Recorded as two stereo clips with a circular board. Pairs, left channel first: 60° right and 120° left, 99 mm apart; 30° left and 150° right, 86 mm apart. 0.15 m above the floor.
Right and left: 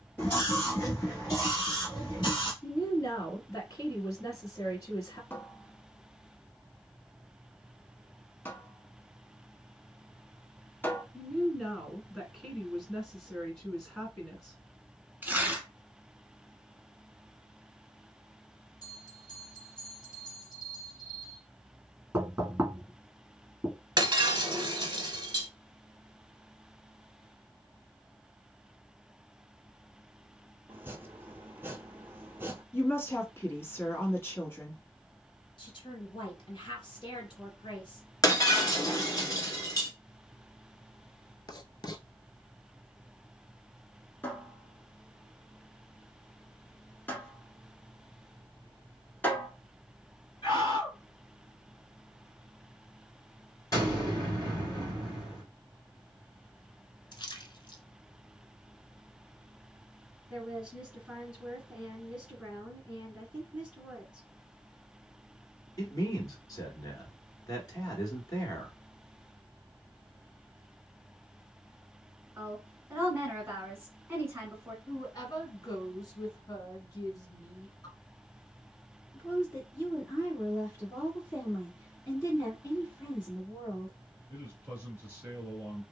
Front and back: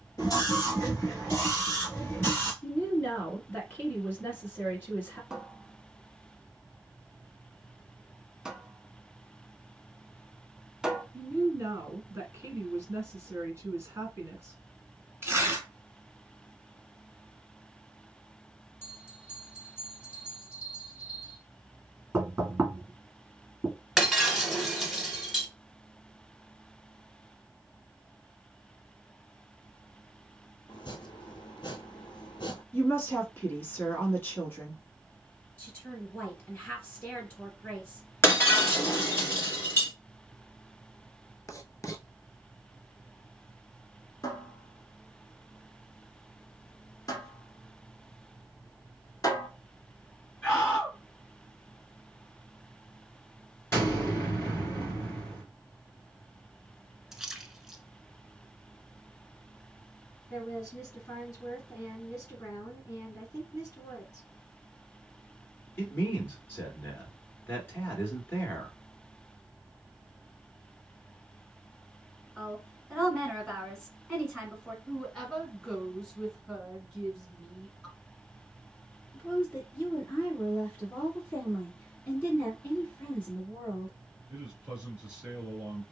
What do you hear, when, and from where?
0.2 s a scream: 10° left, 1.6 m; by 2.5 s 45° right, 1.8 m
2.6 s a woman speaking: 25° right, 1.6 m
5.3 s a cupboard door: 80° right, 0.5 m
11.1 s a woman speaking: 140° right, 1.6 m
15.2 s tearing paper: 175° left, 1.2 m
18.8 s a bell: 25° right, 1.7 m
22.1 s knocking: 165° left, 1.1 m
24.0 s breaking glass: 125° left, 1.0 m
30.7 s chopping: 50° left, 0.5 m
32.7 s a woman speaking: 15° right, 1.3 m
35.6 s a woman speaking: 35° right, 2 m
38.2 s breaking glass: 20° right, 1.4 m
41.5 s writing: 20° right, 0.5 m
44.2 s a cupboard door: 5° left, 0.9 m
50.4 s a scream: 50° right, 2.0 m
53.7 s an explosion: 20° right, 2.5 m
57.1 s a splash: 65° right, 0.6 m
60.3 s a woman speaking: 35° left, 1.6 m
65.8 s a man speaking: 25° right, 1.8 m
72.4 s a woman speaking: 105° left, 1.4 m
74.9 s a woman speaking: 45° right, 1.7 m
79.1 s a woman speaking: 25° right, 1.8 m
84.3 s a man speaking: 145° left, 1.7 m